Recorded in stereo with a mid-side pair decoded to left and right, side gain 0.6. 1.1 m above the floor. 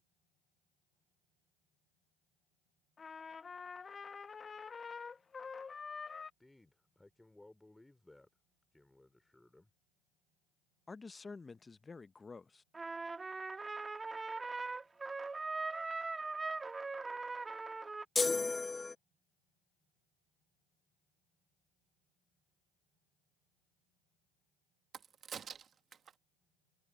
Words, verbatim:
Indeed, I can well believe that, Gimlet assured him. Our discernment is very gross.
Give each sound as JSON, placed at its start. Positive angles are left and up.
{"t": 3.0, "sound": "a trumpet", "azimuth_deg": 25}
{"t": 6.4, "sound": "a man speaking", "azimuth_deg": 10}
{"t": 10.9, "sound": "a man speaking", "azimuth_deg": 20}
{"t": 12.7, "sound": "a trumpet", "azimuth_deg": -20}
{"t": 18.1, "sound": "a chime", "azimuth_deg": 15}
{"t": 24.9, "sound": "a crack", "azimuth_deg": -40}